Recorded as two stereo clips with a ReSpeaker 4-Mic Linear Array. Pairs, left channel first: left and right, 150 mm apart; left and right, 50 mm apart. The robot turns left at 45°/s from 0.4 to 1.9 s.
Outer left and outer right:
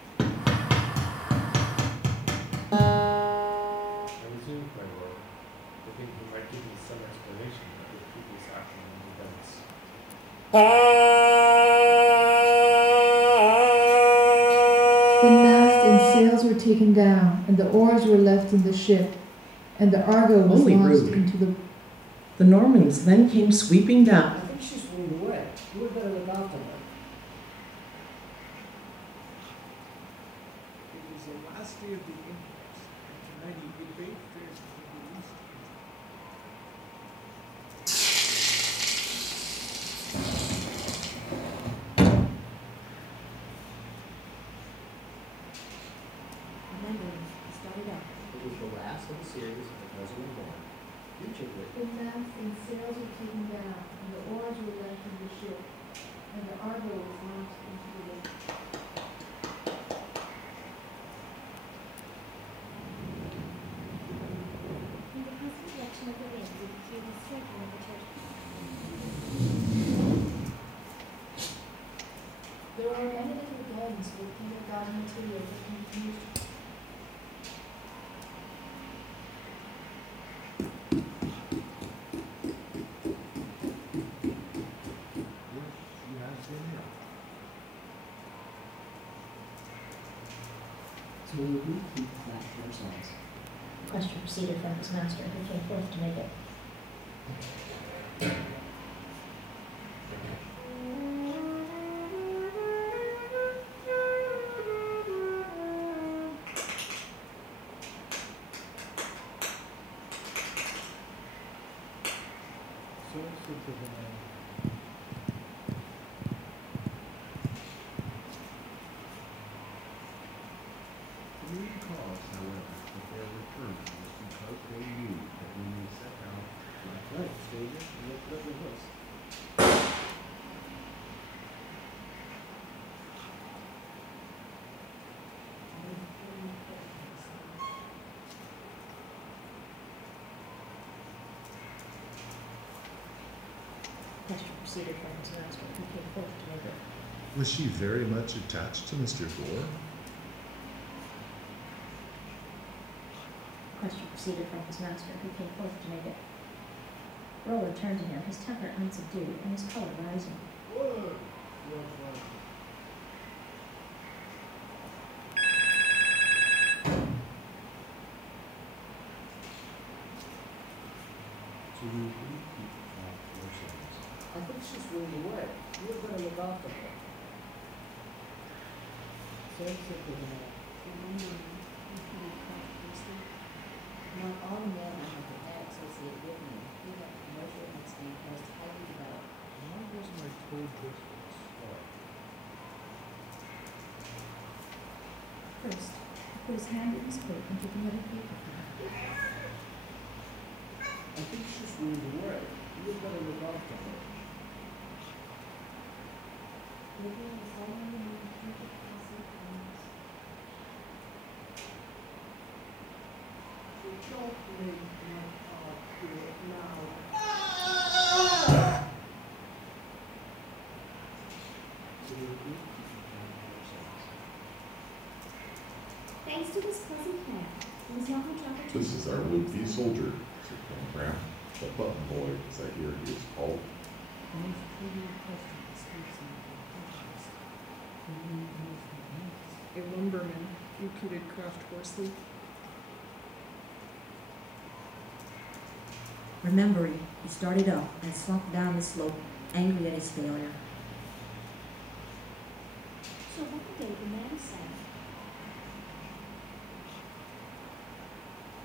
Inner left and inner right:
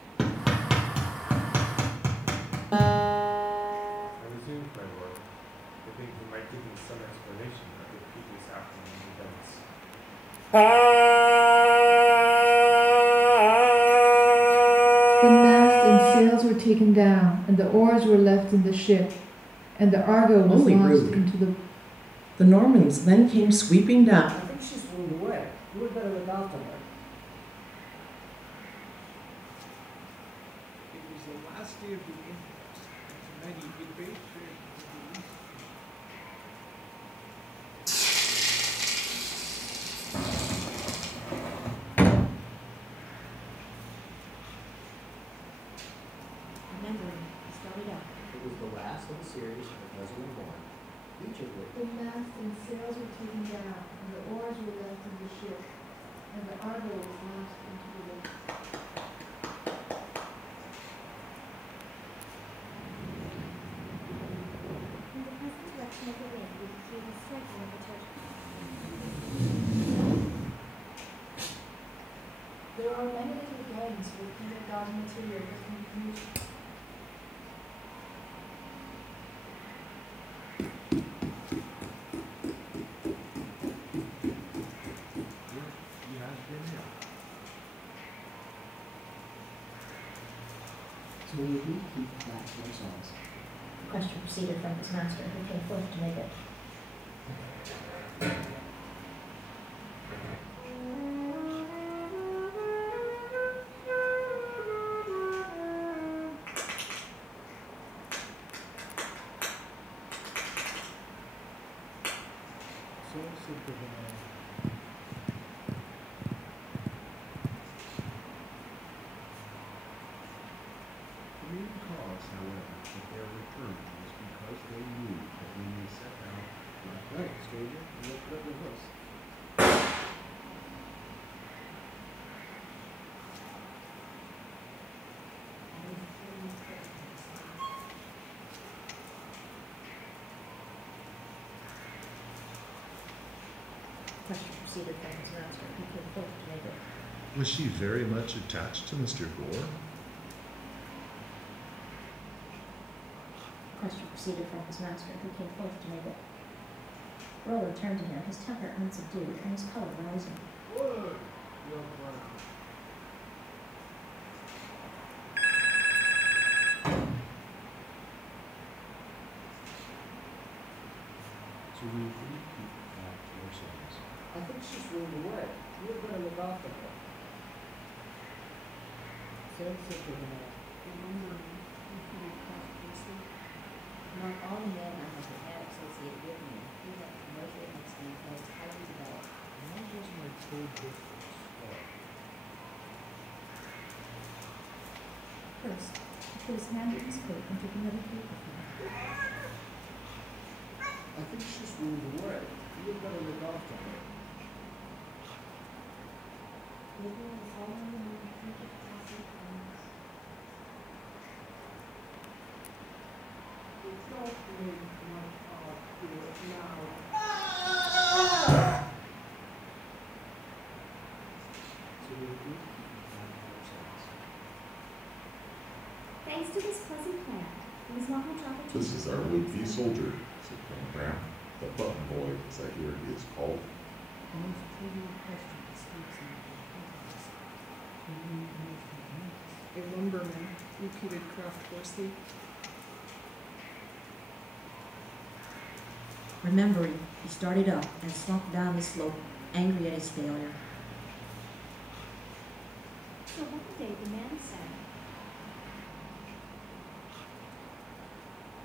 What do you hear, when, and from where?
0.2 s hammering: centre (ahead or behind), 2.5 m; by 2.9 s 55° right (ahead or behind), 2.5 m
2.7 s a guitar: 25° right (ahead or behind), 1.8 m
4.2 s a man speaking: 45° left (ahead or behind), 3.5 m
10.5 s singing: 35° left (ahead or behind), 0.7 m
15.2 s a woman speaking: 25° right (ahead or behind), 1.6 m
20.5 s a woman speaking: 5° right (ahead or behind), 1.3 m
24.3 s a man speaking: 60° right (ahead or behind), 3 m
30.9 s a man speaking: 20° right (ahead or behind), 1.4 m
37.9 s frying: centre (ahead or behind), 3 m
40.1 s a zipper: 70° left (ahead or behind), 3 m
42.0 s a door slam: 40° left (ahead or behind), 1.0 m
46.7 s a woman speaking: 15° left (ahead or behind), 2 m
48.3 s a man speaking: centre (ahead or behind), 6 m
51.8 s a woman speaking: 10° left (ahead or behind), 4 m
58.2 s a clap: 35° left (ahead or behind), 1.6 m
62.7 s snoring: 40° right (ahead or behind), 1.3 m
65.1 s a woman speaking: 55° right (ahead or behind), 2.5 m
68.2 s tape being pulled: 35° right (ahead or behind), 3.5 m
72.8 s a woman speaking: 30° left (ahead or behind), 6 m
76.3 s hammering: 30° right (ahead or behind), 1.1 m
80.6 s running footsteps: 20° right (ahead or behind), 0.8 m; by 85.3 s 70° left (ahead or behind), 4.5 m
85.5 s a man speaking: 25° right (ahead or behind), 1.8 m
91.3 s a man speaking: 20° right (ahead or behind), 4.5 m
93.8 s a woman speaking: 40° left (ahead or behind), 3 m
97.3 s a cupboard door: 55° right (ahead or behind), 3 m
100.6 s a flute: centre (ahead or behind), 3.5 m
106.5 s tapping: 40° left (ahead or behind), 5.5 m
113.0 s a man speaking: 10° right (ahead or behind), 1.2 m
114.6 s tapping: 75° right (ahead or behind), 0.6 m
121.4 s a man speaking: 10° left (ahead or behind), 1.1 m
127.1 s a man speaking: 20° left (ahead or behind), 1.2 m
129.6 s a gunshot: 25° right (ahead or behind), 2 m
135.7 s a man speaking: 5° right (ahead or behind), 5 m
137.6 s a violin: 20° right (ahead or behind), 2.5 m
144.2 s a woman speaking: 45° left (ahead or behind), 1.4 m
147.3 s a man speaking: 20° right (ahead or behind), 1.1 m
153.7 s a woman speaking: centre (ahead or behind), 4.5 m
160.7 s a man speaking: 35° left (ahead or behind), 3 m
165.4 s a phone ringing: 50° right (ahead or behind), 1.0 m
166.8 s a door slam: 70° right (ahead or behind), 3.5 m
171.7 s a man speaking: 15° right (ahead or behind), 2.5 m
174.3 s a man speaking: 20° left (ahead or behind), 2.5 m
179.5 s a man speaking: 55° left (ahead or behind), 2.5 m
180.8 s a woman speaking: 50° right (ahead or behind), 1.9 m
184.1 s a woman speaking: 20° left (ahead or behind), 2.5 m
189.6 s a man speaking: centre (ahead or behind), 1.4 m
195.6 s a woman speaking: 55° left (ahead or behind), 1.8 m
198.8 s a cat meowing: 70° right (ahead or behind), 2.5 m
201.1 s a man speaking: 10° right (ahead or behind), 2 m
207.0 s a woman speaking: 50° left (ahead or behind), 3 m
213.8 s a woman speaking: 5° left (ahead or behind), 5.5 m
217.1 s a scream: 55° left (ahead or behind), 3 m
222.0 s a man speaking: 10° left (ahead or behind), 5.5 m
226.2 s a woman speaking: 50° right (ahead or behind), 2 m
228.7 s a man speaking: 5° right (ahead or behind), 2.5 m
234.3 s a man speaking: 5° right (ahead or behind), 4.5 m
239.8 s a woman speaking: centre (ahead or behind), 1.2 m
246.4 s a woman speaking: 15° left (ahead or behind), 1.2 m
253.3 s a woman speaking: 30° right (ahead or behind), 1.9 m